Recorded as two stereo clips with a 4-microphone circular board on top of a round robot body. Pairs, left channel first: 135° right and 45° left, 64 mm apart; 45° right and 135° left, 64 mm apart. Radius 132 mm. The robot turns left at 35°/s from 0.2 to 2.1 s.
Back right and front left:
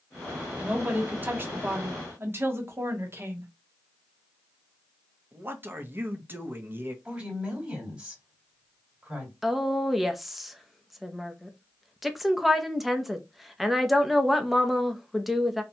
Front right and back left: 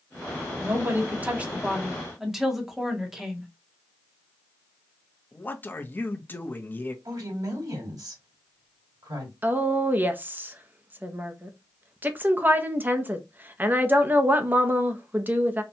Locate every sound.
0.6 s a woman speaking: 105° left, 1.3 m; by 3.5 s 55° left, 1.3 m
5.3 s a man speaking: 5° left, 1.0 m
7.0 s a woman speaking: 120° left, 2.5 m
9.4 s a woman speaking: 130° left, 0.8 m